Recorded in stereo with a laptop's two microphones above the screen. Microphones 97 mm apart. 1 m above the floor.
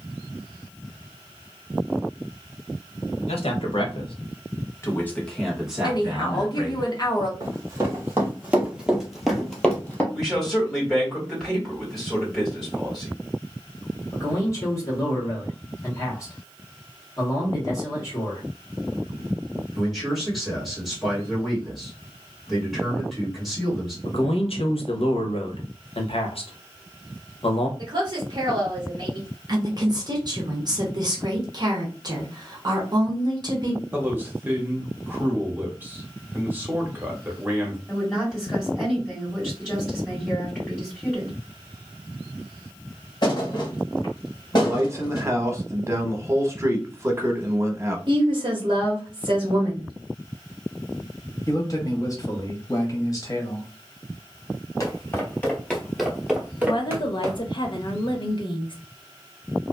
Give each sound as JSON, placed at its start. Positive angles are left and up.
{"t": 3.3, "sound": "a man speaking", "side_deg": 80, "distance_m": 1.0}
{"t": 5.8, "sound": "a woman speaking", "side_deg": 45, "distance_m": 0.8}
{"t": 7.4, "sound": "running footsteps", "side_deg": -30, "distance_m": 1.4}
{"t": 10.1, "sound": "a man speaking", "side_deg": 0, "distance_m": 1.5}
{"t": 14.1, "sound": "a man speaking", "side_deg": 30, "distance_m": 1.1}
{"t": 19.8, "sound": "a man speaking", "side_deg": 0, "distance_m": 1.5}
{"t": 24.1, "sound": "a man speaking", "side_deg": 75, "distance_m": 0.7}
{"t": 27.8, "sound": "a woman speaking", "side_deg": -50, "distance_m": 1.1}
{"t": 29.5, "sound": "a woman speaking", "side_deg": -45, "distance_m": 0.8}
{"t": 33.9, "sound": "a man speaking", "side_deg": -20, "distance_m": 0.9}
{"t": 37.9, "sound": "a woman speaking", "side_deg": 5, "distance_m": 1.8}
{"t": 43.2, "sound": "a thud", "side_deg": 50, "distance_m": 1.1}
{"t": 44.5, "sound": "a man speaking", "side_deg": -30, "distance_m": 0.8}
{"t": 48.1, "sound": "a woman speaking", "side_deg": -60, "distance_m": 1.0}
{"t": 51.5, "sound": "a man speaking", "side_deg": 35, "distance_m": 0.7}
{"t": 54.8, "sound": "footsteps", "side_deg": 35, "distance_m": 1.2}
{"t": 56.6, "sound": "a woman speaking", "side_deg": 55, "distance_m": 0.6}